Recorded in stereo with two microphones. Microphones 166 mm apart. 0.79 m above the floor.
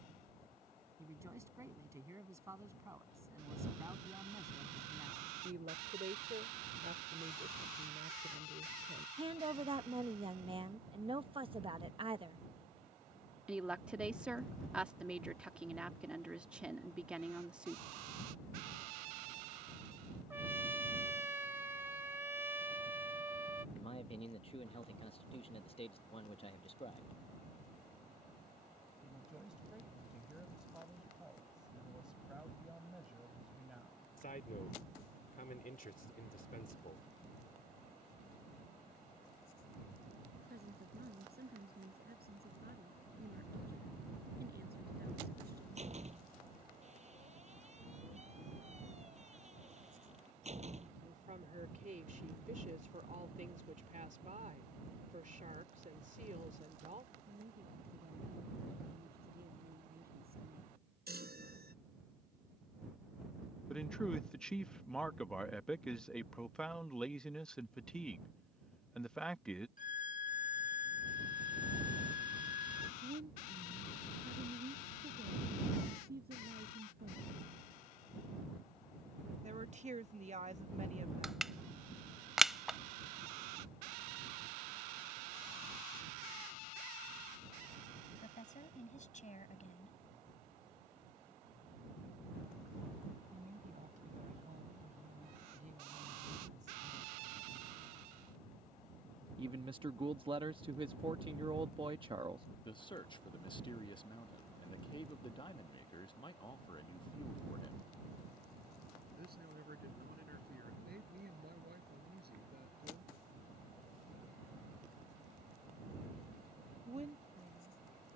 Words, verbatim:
He rejoiced greatly to hear of his father's prowess, and was proud beyond measure of his renown. He left today, sir. After me, there's something knocking under his tent. Hand over that money, young man, and no fuss about it either. Any luck today, sir? Asked the Major, tucking a napkin under his chin and beginning on the soup. In my opinion, the true and healthy constitution of the state is the one which I have described. He rejoiced greatly to hear of his father's prowess, and was proud beyond measure of his renown. Side note, common interest is indispensable. Presence of mind sometimes means absence of body, remarked Peter, in answer to Howard's question. And from her cave she fishes for all things which pass by, for sharks and seals and dolphins. But in truth, the chief mark of our epoch is a profound laziness and fatigue. And the fact is... One ant, having reached the goal, perceives a light in front of him. There were tears in the eyes of many of them. Professor in his chair again. Even Mister Gould's letters to his fourteen-year-old boy, Charles. The search for the mysterious mountain and the cave of the diamond makers might offer a new field for him. This, however, did not interfere. It made me and my wife uneasy that... Uh... Gwynplaine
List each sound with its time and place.
1.0 s a man speaking: 20° right (ahead or behind)
5.4 s a woman speaking: 80° right
9.2 s a woman speaking: 35° right (ahead or behind)
13.5 s a woman speaking: 5° right (ahead or behind)
20.3 s a trumpet: 15° right (ahead or behind)
23.8 s a man speaking: 35° left (ahead or behind)
29.0 s a man speaking: 5° right (ahead or behind)
34.2 s a man speaking: 60° left (ahead or behind)
40.5 s a woman speaking: 85° right
45.8 s a door slam: 45° right (ahead or behind)
51.0 s a woman speaking: 50° right (ahead or behind)
57.3 s a woman speaking: 75° right (ahead or behind)
61.1 s a chime: 85° right
63.7 s a man speaking: 5° left (ahead or behind)
69.8 s a violin: 55° left (ahead or behind)
73.0 s a woman speaking: 80° right
79.4 s a woman speaking: 45° right (ahead or behind)
81.2 s crushing: centre (ahead or behind)
88.1 s a woman speaking: 50° left (ahead or behind)
93.3 s a woman speaking: 50° right (ahead or behind)
99.4 s a man speaking: 35° right (ahead or behind)
102.6 s a man speaking: 30° left (ahead or behind)
109.1 s a man speaking: 85° right
110.8 s a woman speaking: 85° right
116.8 s a woman speaking: 40° right (ahead or behind)